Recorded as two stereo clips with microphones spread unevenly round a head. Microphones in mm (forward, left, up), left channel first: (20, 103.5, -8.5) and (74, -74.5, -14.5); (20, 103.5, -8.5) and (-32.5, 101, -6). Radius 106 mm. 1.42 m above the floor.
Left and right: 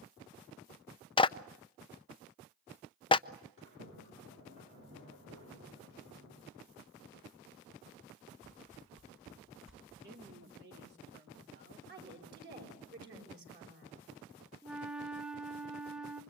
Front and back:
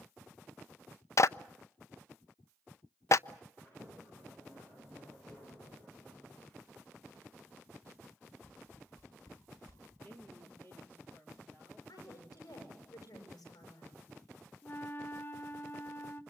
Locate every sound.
1.2 s a clap: 40° left, 0.6 m
3.6 s a sliding door: 115° right, 9.5 m
8.4 s a whoosh: 60° right, 6 m
10.0 s a woman speaking: 120° right, 2.5 m
11.9 s a woman speaking: 40° right, 8 m
14.6 s a flute: 10° left, 0.7 m